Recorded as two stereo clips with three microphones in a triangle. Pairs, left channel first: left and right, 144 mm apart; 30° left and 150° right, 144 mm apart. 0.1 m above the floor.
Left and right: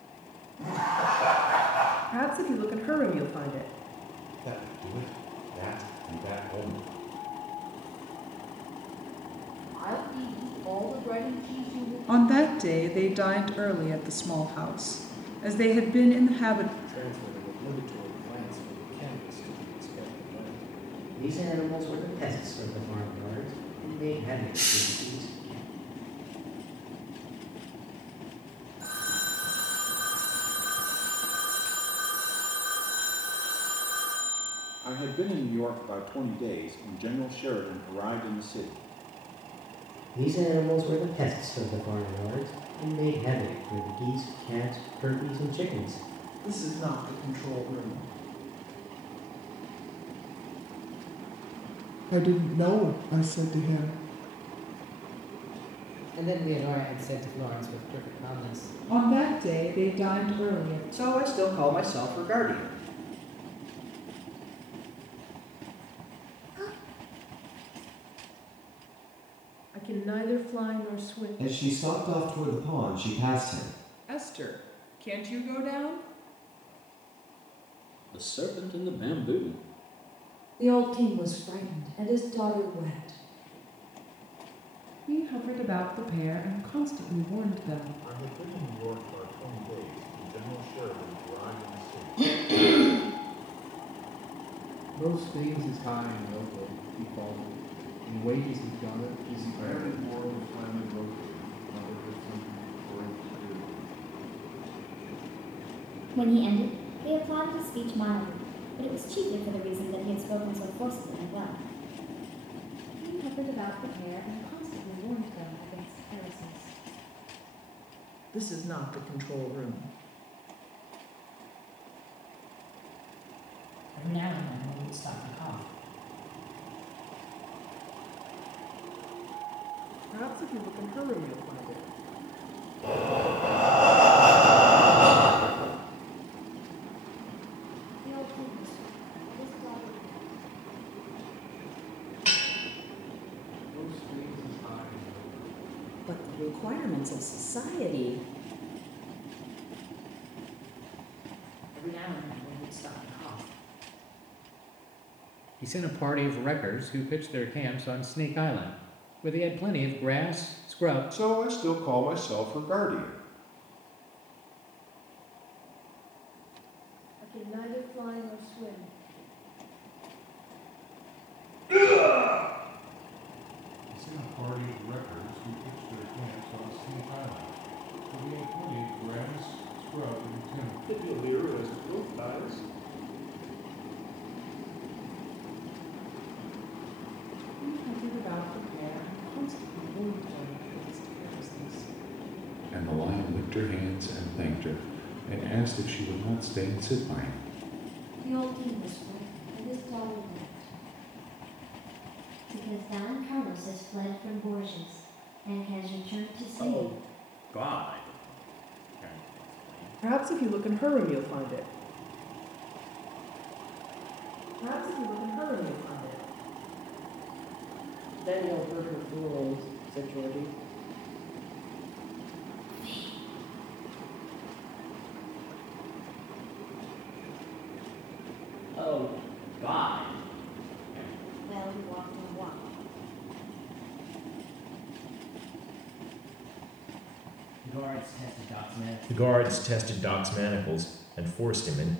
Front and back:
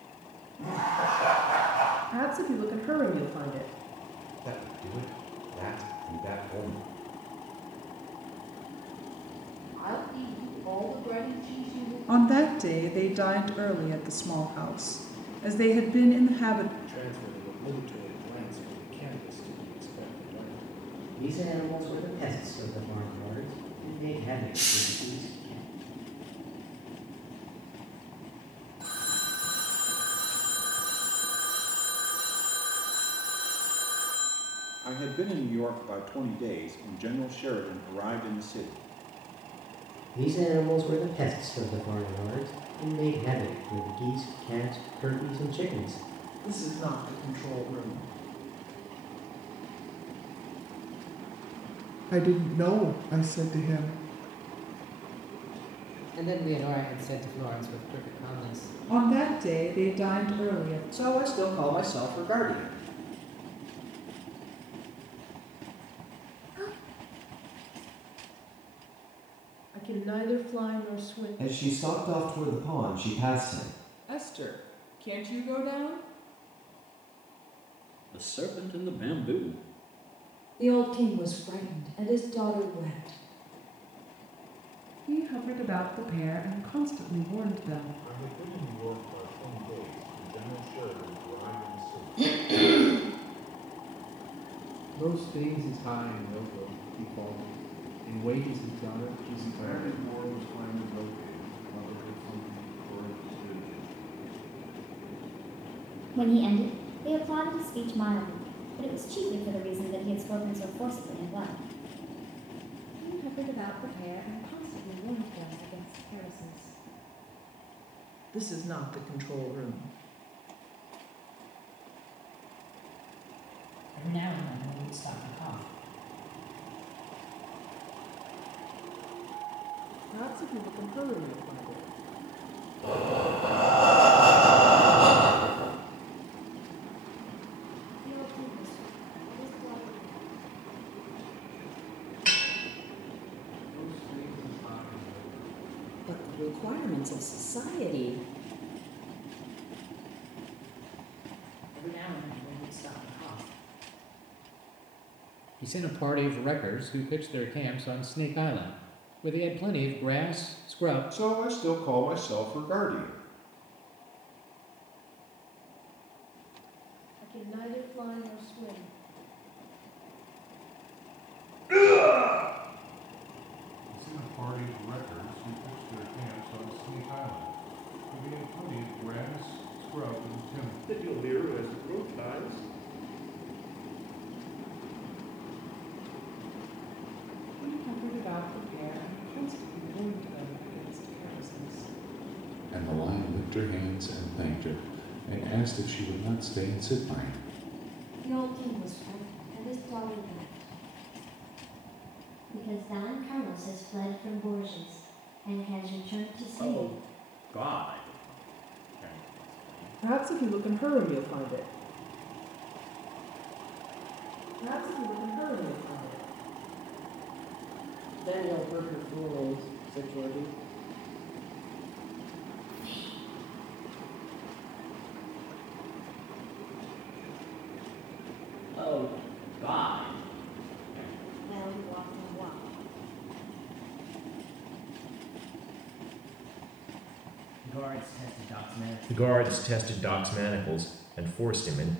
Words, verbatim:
Perhaps if you look in her room, you'll find it. But do it. That and that only. I'll eat all the bread and cheese you will. On that day, they dined early at the small house, as they had been in the habit of transferring an obligatory glance from the canvas to the expected money. These animals were the pests of the farm yards, and they had no activities. I had been in New York about twenty days when General Sheridan arrived in the city. These animals were the pests of the farm yards and made havoc with the geese, cats, turkeys, and chickens. This is not the control room. I didn't know, I said to him. And then Leonora had said to Florence with perfect calmness. On that day, they dined early. So I still call myself her guardian. I can neither fly nor swim. As she stalked off toward the pond, she passed him. Esther, can't you go down? The serpent in the bamboo. The old king was frightened, and his daughter wept. He hovered about the pair and constantly warned them. I had been in New York for twenty days when General Sheridan arrived in the city. Most things is high and local, he faltered. In wages he's got it. His married world was finally located. Mother had something courageous to do. When he ended, they applauded his speech mildly, but it was chiefly for the reason that he had spoken so forcibly and well. He hovered about the pair and constantly warned them against heresies. This is not the control room. Every now and then he would stop and cough. Perhaps if you look in her room, you'll find it. But the requirements of society. Every now and then they would stop and cough. He sent a party of wreckers who pitched their camps on Snake Island, where they had plenty of grass, scrub. So I still call myself her guardian. I can neither fly nor swim. He sent a party of wreckers who pitched their camps on Snake Island, where they had plenty of grass, scrub, and timber. It will hear as the growth dies. He hovered about the pair. And the lion licked her hands and thanked her, and asked if she would not stay and sit by him. The old king was frightened, and his daughter wept. Because Don Carlos has fled from Borges, and has returned to Spain. Oh, God. Okay. Perhaps if you look in her room, you'll find it. Perhaps if you look in her room, you'll find it. Then you'll hurt her feelings, said Georgie. Oh, God. Well, we walk and walk. The guards tested Doc's manacles. The guards tested Doc's manacles and forced him in.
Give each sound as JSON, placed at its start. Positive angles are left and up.
{"t": 0.6, "sound": "laughter", "azimuth_deg": 0, "distance_m": 5.0}
{"t": 2.1, "sound": "a woman speaking", "azimuth_deg": 160, "distance_m": 1.5}
{"t": 4.4, "sound": "a man speaking", "azimuth_deg": -35, "distance_m": 3.0}
{"t": 9.8, "sound": "a woman speaking", "azimuth_deg": 10, "distance_m": 4.5}
{"t": 12.1, "sound": "a woman speaking", "azimuth_deg": 10, "distance_m": 1.2}
{"t": 16.8, "sound": "a man speaking", "azimuth_deg": 25, "distance_m": 2.0}
{"t": 21.2, "sound": "a man speaking", "azimuth_deg": -5, "distance_m": 5.0}
{"t": 24.5, "sound": "a hiss", "azimuth_deg": -15, "distance_m": 6.0}
{"t": 28.8, "sound": "a phone ringing", "azimuth_deg": -25, "distance_m": 3.0}
{"t": 34.8, "sound": "a man speaking", "azimuth_deg": 80, "distance_m": 1.8}
{"t": 40.1, "sound": "a man speaking", "azimuth_deg": -25, "distance_m": 3.5}
{"t": 46.4, "sound": "a woman speaking", "azimuth_deg": -20, "distance_m": 6.0}
{"t": 52.1, "sound": "a woman speaking", "azimuth_deg": -75, "distance_m": 1.6}
{"t": 56.2, "sound": "a man speaking", "azimuth_deg": -30, "distance_m": 2.0}
{"t": 58.9, "sound": "a woman speaking", "azimuth_deg": -60, "distance_m": 2.5}
{"t": 60.9, "sound": "a man speaking", "azimuth_deg": -10, "distance_m": 2.5}
{"t": 66.5, "sound": "a gasp", "azimuth_deg": -100, "distance_m": 1.2}
{"t": 69.7, "sound": "a woman speaking", "azimuth_deg": 40, "distance_m": 1.4}
{"t": 71.4, "sound": "a man speaking", "azimuth_deg": -50, "distance_m": 2.5}
{"t": 74.1, "sound": "a woman speaking", "azimuth_deg": 0, "distance_m": 2.0}
{"t": 78.1, "sound": "a man speaking", "azimuth_deg": 90, "distance_m": 1.6}
{"t": 80.6, "sound": "a woman speaking", "azimuth_deg": -25, "distance_m": 5.0}
{"t": 85.1, "sound": "a woman speaking", "azimuth_deg": -105, "distance_m": 1.3}
{"t": 88.0, "sound": "a man speaking", "azimuth_deg": 50, "distance_m": 4.0}
{"t": 92.2, "sound": "throat clearing", "azimuth_deg": 65, "distance_m": 3.5}
{"t": 95.0, "sound": "a man speaking", "azimuth_deg": 30, "distance_m": 1.8}
{"t": 99.3, "sound": "a man speaking", "azimuth_deg": -5, "distance_m": 5.0}
{"t": 106.2, "sound": "a woman speaking", "azimuth_deg": -55, "distance_m": 4.0}
{"t": 113.0, "sound": "a woman speaking", "azimuth_deg": 50, "distance_m": 1.5}
{"t": 118.3, "sound": "a woman speaking", "azimuth_deg": 145, "distance_m": 1.4}
{"t": 124.0, "sound": "a man speaking", "azimuth_deg": 60, "distance_m": 4.5}
{"t": 130.1, "sound": "a woman speaking", "azimuth_deg": 20, "distance_m": 1.3}
{"t": 132.8, "sound": "breathing", "azimuth_deg": -10, "distance_m": 2.0}
{"t": 138.0, "sound": "a woman speaking", "azimuth_deg": -10, "distance_m": 5.0}
{"t": 142.2, "sound": "a bell", "azimuth_deg": 50, "distance_m": 1.7}
{"t": 143.7, "sound": "a man speaking", "azimuth_deg": 0, "distance_m": 4.5}
{"t": 146.1, "sound": "a woman speaking", "azimuth_deg": 25, "distance_m": 1.8}
{"t": 151.8, "sound": "a man speaking", "azimuth_deg": 0, "distance_m": 5.5}
{"t": 155.6, "sound": "a man speaking", "azimuth_deg": 35, "distance_m": 1.3}
{"t": 161.1, "sound": "a man speaking", "azimuth_deg": 5, "distance_m": 2.0}
{"t": 167.2, "sound": "a woman speaking", "azimuth_deg": -15, "distance_m": 3.0}
{"t": 171.7, "sound": "a scream", "azimuth_deg": -55, "distance_m": 1.9}
{"t": 173.9, "sound": "a man speaking", "azimuth_deg": -50, "distance_m": 3.0}
{"t": 180.9, "sound": "a man speaking", "azimuth_deg": 95, "distance_m": 1.8}
{"t": 187.6, "sound": "a woman speaking", "azimuth_deg": 35, "distance_m": 2.0}
{"t": 192.7, "sound": "a man speaking", "azimuth_deg": -15, "distance_m": 2.5}
{"t": 198.2, "sound": "a woman speaking", "azimuth_deg": -40, "distance_m": 6.0}
{"t": 202.5, "sound": "a woman speaking", "azimuth_deg": -45, "distance_m": 4.0}
{"t": 206.6, "sound": "a man speaking", "azimuth_deg": 40, "distance_m": 1.1}
{"t": 210.0, "sound": "a woman speaking", "azimuth_deg": 0, "distance_m": 1.6}
{"t": 214.6, "sound": "a woman speaking", "azimuth_deg": 10, "distance_m": 4.5}
{"t": 218.2, "sound": "a woman speaking", "azimuth_deg": -10, "distance_m": 2.5}
{"t": 222.7, "sound": "whispering", "azimuth_deg": -40, "distance_m": 5.0}
{"t": 228.8, "sound": "a man speaking", "azimuth_deg": 5, "distance_m": 2.5}
{"t": 231.5, "sound": "a woman speaking", "azimuth_deg": 5, "distance_m": 2.0}
{"t": 237.6, "sound": "a man speaking", "azimuth_deg": -40, "distance_m": 5.5}
{"t": 239.1, "sound": "a man speaking", "azimuth_deg": -40, "distance_m": 1.7}